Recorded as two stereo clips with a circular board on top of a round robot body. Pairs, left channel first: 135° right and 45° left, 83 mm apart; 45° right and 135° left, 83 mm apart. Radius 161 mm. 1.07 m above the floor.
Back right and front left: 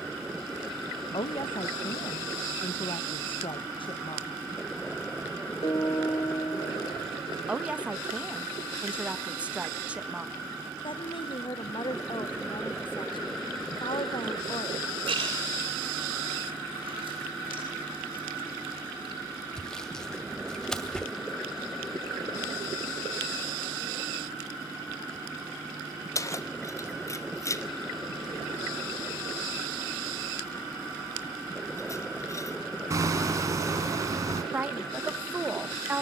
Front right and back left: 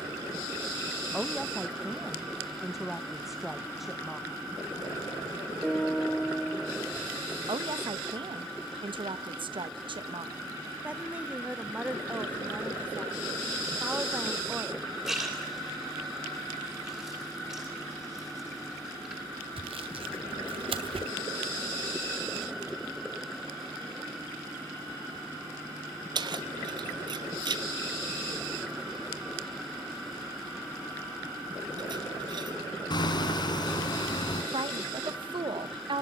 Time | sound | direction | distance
1.1 | a woman speaking | 140° right | 1.1 m
5.6 | a piano | 140° right | 0.9 m
7.5 | a woman speaking | 120° left | 1.7 m
10.8 | a woman speaking | 150° right | 2 m
15.1 | a splash | 50° left | 9.5 m
19.6 | sawing | 140° left | 2 m
26.1 | keys jangling | 170° left | 1.0 m
32.9 | hammering | 10° right | 3 m
34.5 | a woman speaking | 115° left | 1.4 m